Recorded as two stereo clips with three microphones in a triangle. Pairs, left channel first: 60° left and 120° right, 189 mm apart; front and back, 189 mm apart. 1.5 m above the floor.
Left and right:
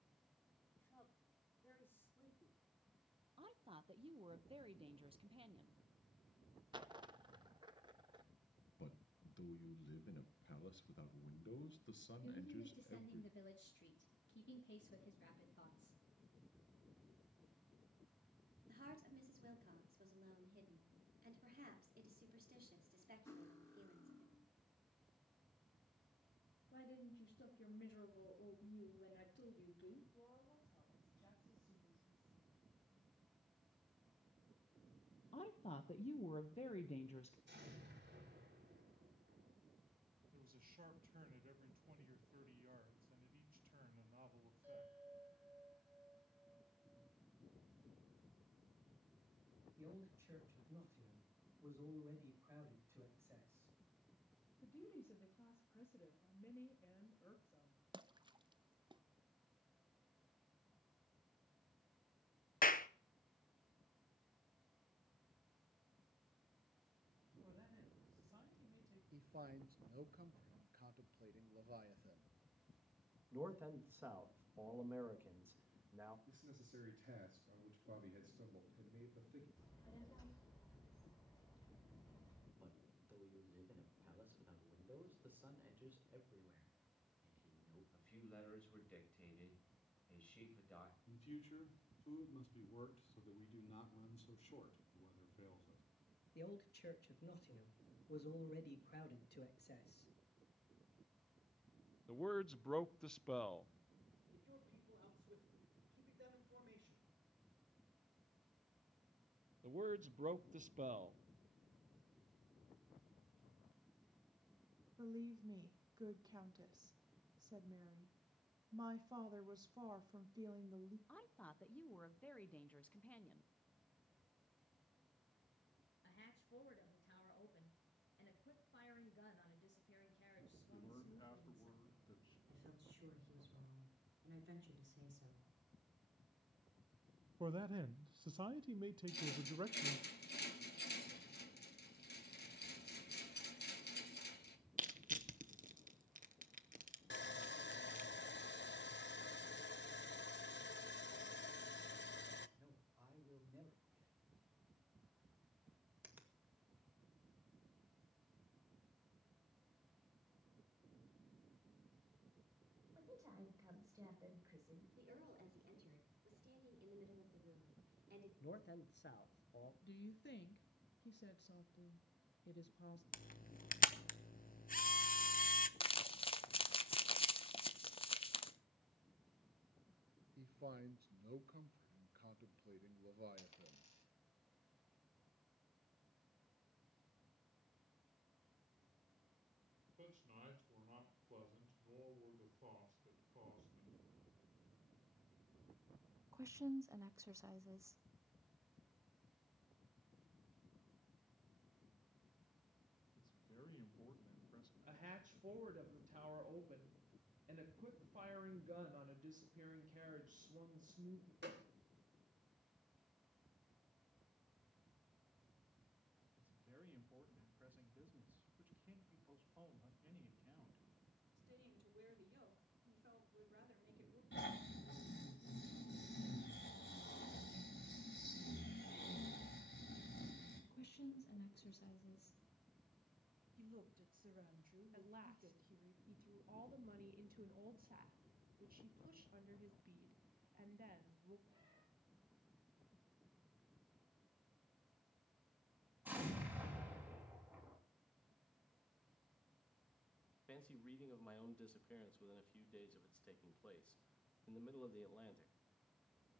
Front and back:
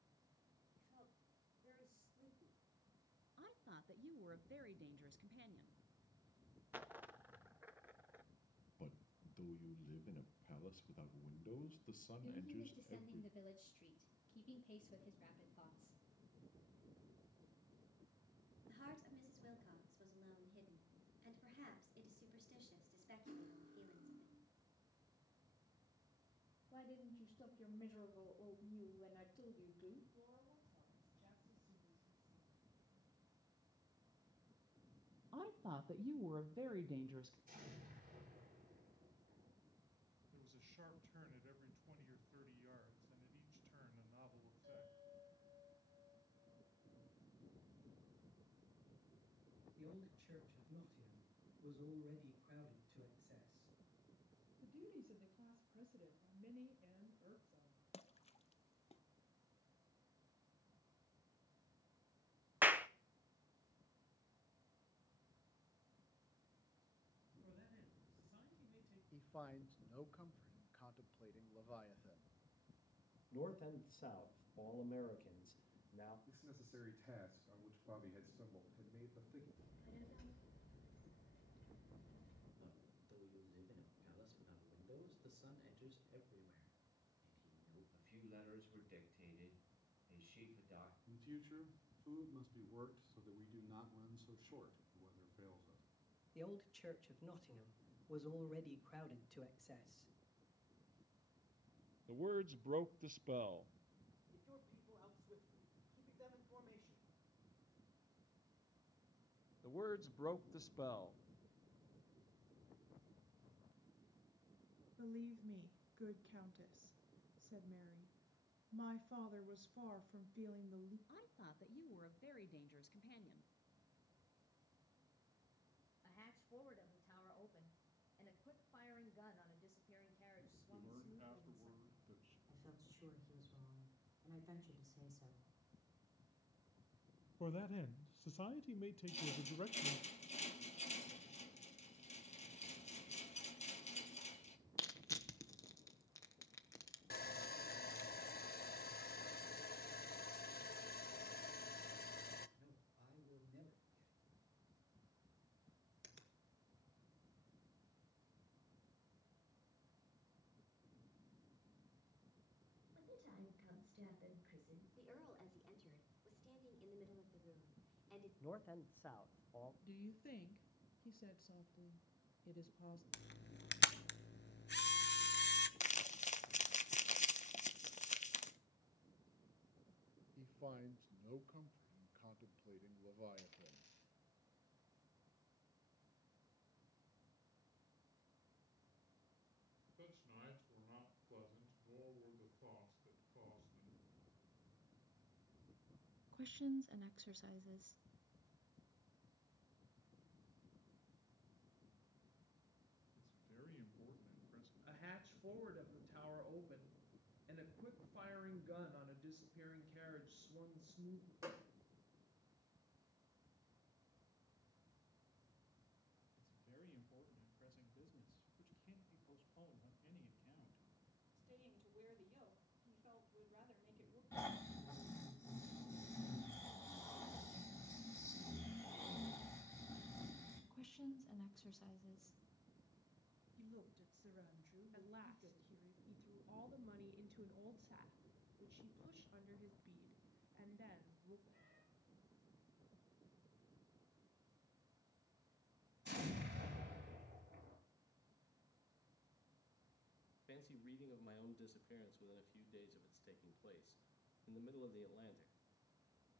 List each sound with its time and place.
0.8 s a woman speaking: 140° left, 4.5 m
3.4 s a woman speaking: straight behind, 1.0 m
6.7 s a dropped coin: 115° right, 0.8 m
8.8 s a man speaking: 45° left, 1.3 m
12.2 s a woman speaking: 50° left, 3 m
18.7 s a woman speaking: 155° right, 4 m
23.2 s cutlery clinking: 135° left, 3 m
26.7 s a woman speaking: 70° left, 3.5 m
30.1 s a woman speaking: 135° left, 8 m
35.3 s a woman speaking: 115° left, 1.1 m
37.5 s an explosion: 140° right, 5 m
40.3 s a man speaking: 160° right, 2.5 m
44.6 s a bell: 160° left, 8.5 m
49.8 s a man speaking: 165° left, 9 m
54.6 s a woman speaking: 135° left, 3 m
57.9 s a splash: 50° right, 0.5 m
62.6 s a clap: 100° left, 0.8 m
67.4 s a man speaking: 170° left, 9.5 m
69.1 s a man speaking: 80° right, 1.2 m
73.3 s a man speaking: 40° right, 2.5 m
76.3 s a man speaking: 105° right, 3 m
79.6 s a child speaking: 10° right, 5.5 m
82.6 s a man speaking: 160° left, 5.5 m
87.9 s a man speaking: 145° left, 7.5 m
91.1 s a man speaking: 115° left, 4 m
96.3 s a man speaking: 90° left, 2.5 m
102.1 s a man speaking: 145° left, 0.6 m
104.3 s a man speaking: 110° right, 6 m
109.6 s a man speaking: 70° right, 0.8 m
115.0 s a woman speaking: 170° left, 1.8 m
121.1 s a woman speaking: 20° right, 1.3 m
126.0 s a woman speaking: 75° left, 2.5 m
130.7 s a man speaking: 125° left, 2.5 m
132.5 s a woman speaking: 110° right, 5 m
137.4 s a man speaking: 55° right, 0.5 m
139.1 s a rattle: 50° left, 1.5 m
144.8 s crushing: 75° right, 1.0 m
147.1 s sawing: 35° left, 0.7 m
152.6 s a man speaking: 165° left, 5 m
156.0 s a finger snap: 160° left, 2 m
162.9 s a woman speaking: 170° left, 7.5 m
165.0 s a woman speaking: 90° right, 5 m
168.4 s a man speaking: 80° left, 1.1 m
169.8 s a woman speaking: 40° left, 1.8 m
173.1 s a camera shutter: 20° left, 0.8 m
175.8 s crumpling: 15° left, 0.6 m
180.4 s a man speaking: 145° right, 1.0 m
183.4 s a dropped coin: 5° left, 3.5 m
190.0 s a man speaking: 165° right, 5.5 m
196.3 s a woman speaking: 165° left, 0.6 m
203.2 s a man speaking: 5° right, 2 m
204.8 s a woman speaking: 165° right, 2 m
211.4 s a gunshot: 105° right, 2.5 m
216.4 s a man speaking: 40° right, 3 m
221.4 s a woman speaking: 130° right, 4.5 m
224.3 s snoring: 75° left, 7.5 m
230.7 s a woman speaking: 90° left, 2 m
233.6 s a woman speaking: 160° right, 2.5 m
234.9 s a woman speaking: 155° right, 1.9 m
241.5 s a cat meowing: 175° left, 7.5 m
246.1 s an explosion: 160° left, 5 m
250.5 s a man speaking: 25° right, 2.5 m